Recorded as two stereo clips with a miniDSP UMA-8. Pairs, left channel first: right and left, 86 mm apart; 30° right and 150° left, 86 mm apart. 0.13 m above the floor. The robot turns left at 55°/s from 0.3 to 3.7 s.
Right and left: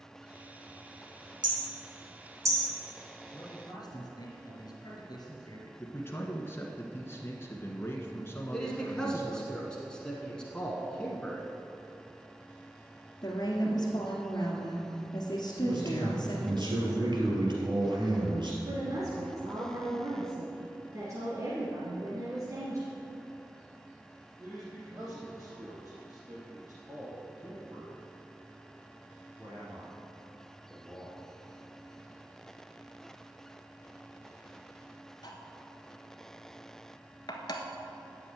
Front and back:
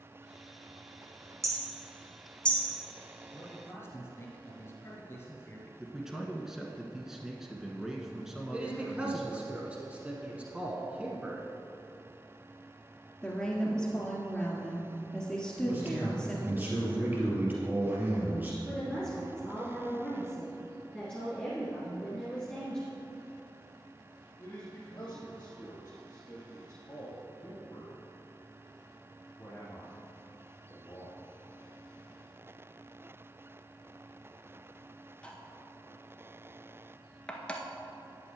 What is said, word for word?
If we try to accept that these snakes have been raised from some It is other because of the organism, sclerosis that he is called Kingbird. The rain that was falling around them as they stood Must there in captain center answer square. regularly to all hands. But it must be taught how to answer. That's all everybody would know is danger. It is because of the sclerosis that he is called Kingbird. What am I? The law.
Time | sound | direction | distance
1.4 | hammering | 100° left | 1.8 m
3.3 | a man speaking | 60° right | 2.5 m
5.8 | a man speaking | 130° right | 1.3 m
8.5 | a man speaking | 160° right | 1.2 m
13.2 | a woman speaking | 105° right | 1.7 m
15.7 | a man speaking | 85° left | 2.5 m
18.6 | a woman speaking | 50° left | 2.5 m
24.4 | a man speaking | 30° left | 3 m
29.4 | a man speaking | 20° left | 4 m
35.2 | cutlery clinking | 105° right | 1.2 m